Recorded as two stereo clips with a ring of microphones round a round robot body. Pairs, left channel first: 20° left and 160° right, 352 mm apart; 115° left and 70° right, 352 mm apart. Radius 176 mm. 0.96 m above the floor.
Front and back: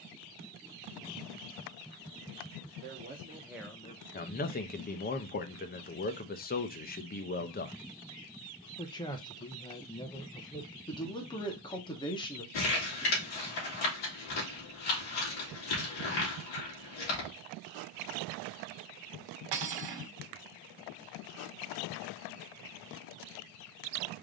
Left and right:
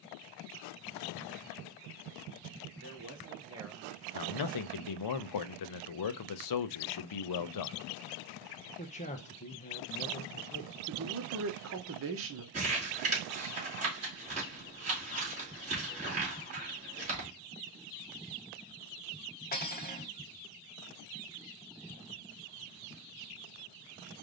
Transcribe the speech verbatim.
There was no hair. Now nothing could be more important than that the work of a soldier should be well done. For chastity had never occurred. The deliberate cultivation of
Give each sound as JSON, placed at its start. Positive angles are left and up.
{"t": 2.8, "sound": "a man speaking", "azimuth_deg": -105, "distance_m": 1.2}
{"t": 4.1, "sound": "a man speaking", "azimuth_deg": 85, "distance_m": 0.5}
{"t": 8.8, "sound": "a man speaking", "azimuth_deg": 80, "distance_m": 0.6}
{"t": 10.9, "sound": "a man speaking", "azimuth_deg": -45, "distance_m": 1.1}
{"t": 12.5, "sound": "crumpling", "azimuth_deg": 0, "distance_m": 3.0}
{"t": 19.5, "sound": "cutlery clinking", "azimuth_deg": 180, "distance_m": 1.2}